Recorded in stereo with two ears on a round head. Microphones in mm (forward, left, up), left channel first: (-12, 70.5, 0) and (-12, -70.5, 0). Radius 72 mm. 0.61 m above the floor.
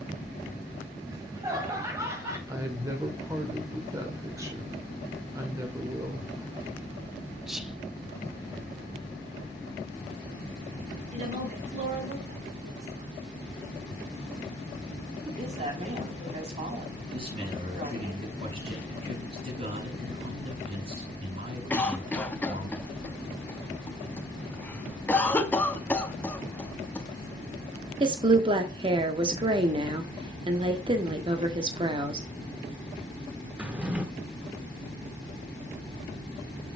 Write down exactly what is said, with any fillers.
I have never parted with that picture. I never will. Who is that man who has fallen? This man repeating the question attributes to God and omnipotence, in my opinion. His blue-black hair was gray now and lay thinly over his brows.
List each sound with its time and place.
1.1 s laughter: 25° right (ahead or behind), 3.5 m; by 2.4 s 20° right (ahead or behind), 2.5 m
2.5 s a woman speaking: 20° right (ahead or behind), 2.5 m
7.5 s whispering: centre (ahead or behind), 0.6 m
11.1 s a woman speaking: 45° right (ahead or behind), 4.5 m
15.2 s a woman speaking: 45° right (ahead or behind), 5.5 m
17.1 s a man speaking: 45° right (ahead or behind), 5.5 m
21.7 s a cough: 10° left (ahead or behind), 0.9 m
28.0 s a woman speaking: 30° right (ahead or behind), 1.5 m
33.6 s a drawer: 5° right (ahead or behind), 0.9 m